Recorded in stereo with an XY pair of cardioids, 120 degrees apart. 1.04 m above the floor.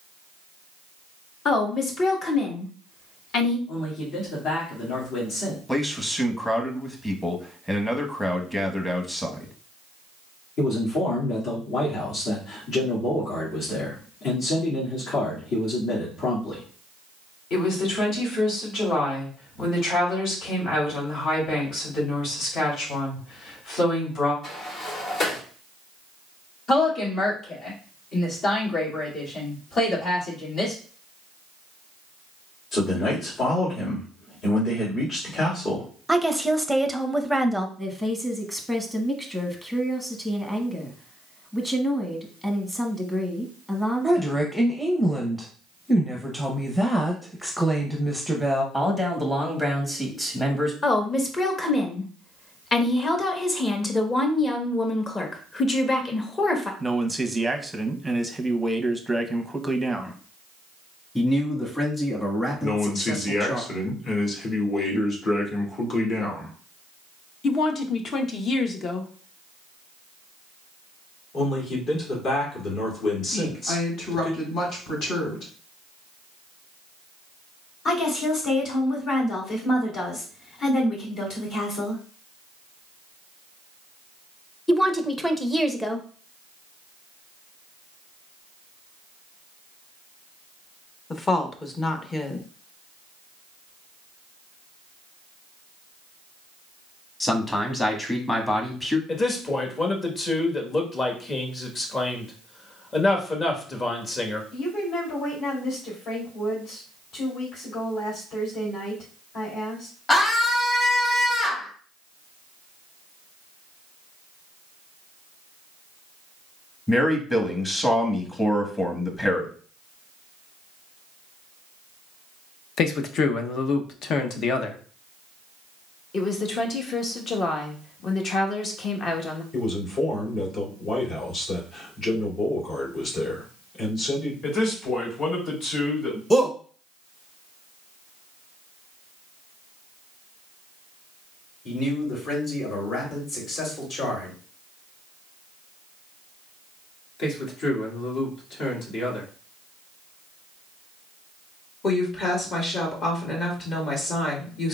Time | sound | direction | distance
1.4 | a woman speaking | 55° left | 1.4 m
3.7 | a man speaking | 70° left | 1.8 m
5.7 | a man speaking | 5° left | 1.0 m
10.6 | a man speaking | 65° left | 1.8 m
17.5 | a woman speaking | 70° left | 3 m
24.4 | a sliding door | 60° left | 1.8 m
26.7 | a woman speaking | 60° left | 2 m
32.7 | a man speaking | 55° left | 2.0 m
36.1 | a woman speaking | straight ahead | 0.7 m
37.8 | a woman speaking | 10° left | 1.2 m
44.0 | a woman speaking | straight ahead | 0.7 m
48.7 | a man speaking | 20° left | 1.2 m
50.8 | a woman speaking | 30° left | 1.2 m
56.8 | a man speaking | 10° right | 0.7 m
61.1 | a man speaking | 20° left | 1.4 m
62.6 | a man speaking | 45° left | 1.5 m
67.4 | a woman speaking | 45° left | 0.8 m
71.3 | a man speaking | 55° left | 2 m
73.3 | a woman speaking | 70° left | 3 m
77.8 | a woman speaking | 65° left | 2.5 m
84.7 | a woman speaking | 10° left | 0.7 m
91.1 | a woman speaking | 25° left | 0.8 m
97.2 | a man speaking | 20° left | 1.4 m
99.1 | a man speaking | 35° left | 1.2 m
104.5 | a woman speaking | 60° left | 2.5 m
110.1 | a scream | 30° left | 1.9 m
116.9 | a man speaking | 15° left | 1.2 m
122.8 | a man speaking | 65° left | 0.7 m
126.1 | a woman speaking | 45° left | 1.1 m
129.5 | a man speaking | 60° left | 2.5 m
134.4 | a man speaking | 65° left | 3 m
136.3 | a shout | 10° left | 0.7 m
141.7 | a man speaking | 55° left | 2.5 m
147.2 | a man speaking | 65° left | 1.9 m
151.8 | a woman speaking | 45° left | 2 m